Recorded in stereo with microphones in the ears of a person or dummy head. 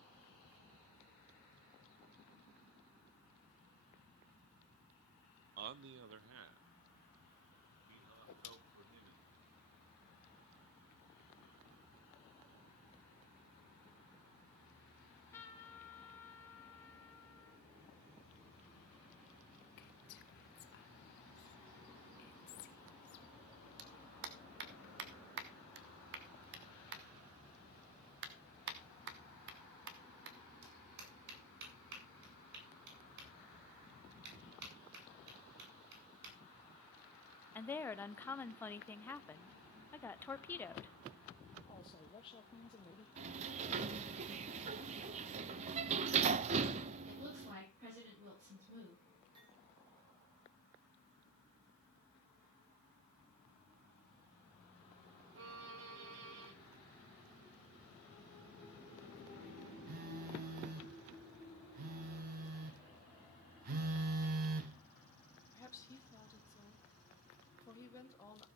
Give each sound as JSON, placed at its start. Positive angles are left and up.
{"t": 5.6, "sound": "a man speaking", "side_deg": -45, "distance_m": 0.5}
{"t": 8.1, "sound": "a whoosh", "side_deg": 55, "distance_m": 1.7}
{"t": 15.0, "sound": "a trumpet", "side_deg": 15, "distance_m": 3.0}
{"t": 19.8, "sound": "whispering", "side_deg": 50, "distance_m": 0.9}
{"t": 23.8, "sound": "a clap", "side_deg": -50, "distance_m": 1.0}
{"t": 30.6, "sound": "a clap", "side_deg": -55, "distance_m": 7.5}
{"t": 37.5, "sound": "a woman speaking", "side_deg": 10, "distance_m": 0.7}
{"t": 41.7, "sound": "a woman speaking", "side_deg": 30, "distance_m": 0.9}
{"t": 43.2, "sound": "a sliding door", "side_deg": -30, "distance_m": 0.7}
{"t": 47.1, "sound": "a woman speaking", "side_deg": -35, "distance_m": 7.5}
{"t": 49.4, "sound": "cutlery clinking", "side_deg": -25, "distance_m": 9.5}
{"t": 55.3, "sound": "a violin", "side_deg": -60, "distance_m": 2.0}
{"t": 59.9, "sound": "a phone buzzing", "side_deg": -45, "distance_m": 0.7}
{"t": 65.5, "sound": "a woman speaking", "side_deg": 20, "distance_m": 2.5}